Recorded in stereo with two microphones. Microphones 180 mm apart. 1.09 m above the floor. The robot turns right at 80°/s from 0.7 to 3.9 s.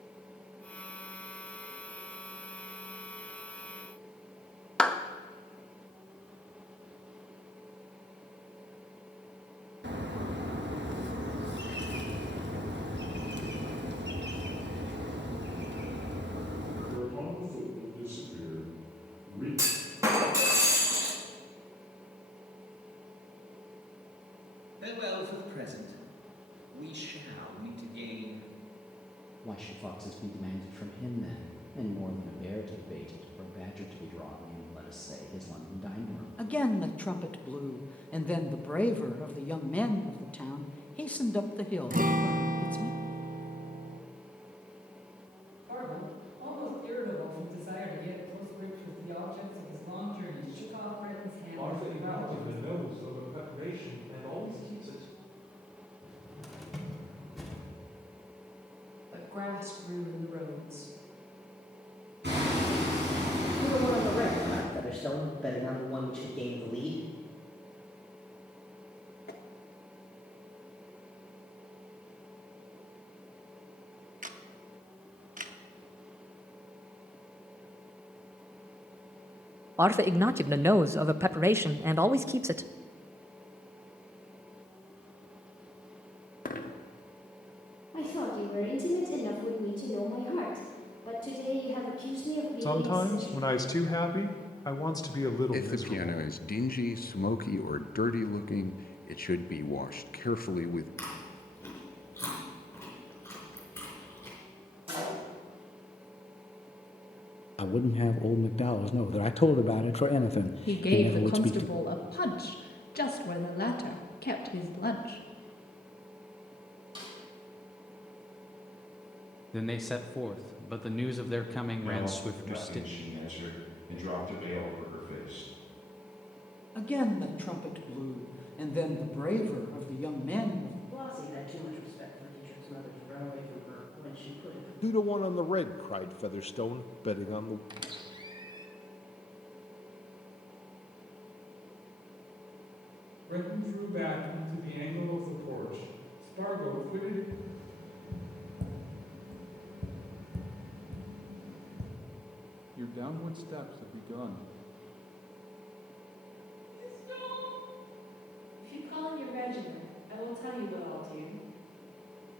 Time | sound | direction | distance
4.8 | a clap | 5° left (ahead or behind) | 0.7 m
9.8 | a bird | 80° right | 1.3 m
16.8 | a man speaking | 10° right (ahead or behind) | 7 m
19.6 | a clunk | 15° right (ahead or behind) | 2 m
24.8 | a man speaking | 75° right (ahead or behind) | 2.5 m
29.4 | a man speaking | 5° left (ahead or behind) | 1.4 m
36.4 | a woman speaking | 10° left (ahead or behind) | 1.1 m
41.9 | a guitar | 50° right (ahead or behind) | 0.6 m
45.7 | a man speaking | 70° right (ahead or behind) | 7.5 m
51.6 | a man speaking | 25° right (ahead or behind) | 3 m
56.0 | a cupboard door | centre (ahead or behind) | 3 m
59.1 | a woman speaking | 15° right (ahead or behind) | 5 m
62.2 | hammering | 85° right | 4.5 m
63.6 | a man speaking | 5° left (ahead or behind) | 2.5 m
69.3 | tapping | 60° left (ahead or behind) | 1.3 m
74.2 | a camera shutter | 50° right (ahead or behind) | 0.7 m
79.8 | a man speaking | 15° right (ahead or behind) | 0.6 m
86.5 | a dropped coin | 50° left (ahead or behind) | 0.9 m
87.9 | a woman speaking | 30° left (ahead or behind) | 2.5 m
92.6 | a man speaking | 20° left (ahead or behind) | 1.1 m
95.5 | a man speaking | 55° left (ahead or behind) | 0.6 m
101.0 | chewing | 15° left (ahead or behind) | 4 m
104.9 | a door slam | 30° right (ahead or behind) | 7.5 m
107.6 | a man speaking | 35° left (ahead or behind) | 0.6 m
110.7 | a woman speaking | 60° left (ahead or behind) | 1.5 m
117.0 | a snare drum | 25° right (ahead or behind) | 4.5 m
119.5 | a man speaking | centre (ahead or behind) | 0.7 m
121.8 | a man speaking | 45° right (ahead or behind) | 7 m
126.8 | a woman speaking | 10° left (ahead or behind) | 1.8 m
130.9 | a woman speaking | 5° left (ahead or behind) | 4 m
134.8 | a man speaking | 35° left (ahead or behind) | 0.5 m
137.7 | a squeak | 25° right (ahead or behind) | 0.8 m
143.3 | a man speaking | 80° right | 5 m
147.3 | tapping | 65° right (ahead or behind) | 2 m
152.8 | a man speaking | 25° right (ahead or behind) | 1.2 m
156.7 | crying | 15° right (ahead or behind) | 5.5 m
158.6 | a woman speaking | 75° right (ahead or behind) | 6.5 m